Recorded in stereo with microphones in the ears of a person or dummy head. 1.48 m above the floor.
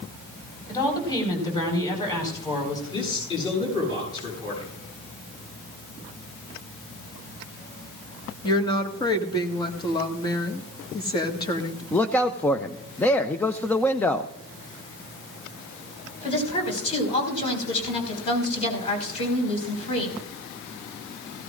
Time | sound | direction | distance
0.7 | a woman speaking | 15° left (ahead or behind) | 4.5 m
2.9 | a man speaking | 25° left (ahead or behind) | 8.5 m
8.4 | a woman speaking | 30° left (ahead or behind) | 1.9 m
11.9 | a man speaking | 10° left (ahead or behind) | 0.6 m
16.2 | a woman speaking | 30° left (ahead or behind) | 5 m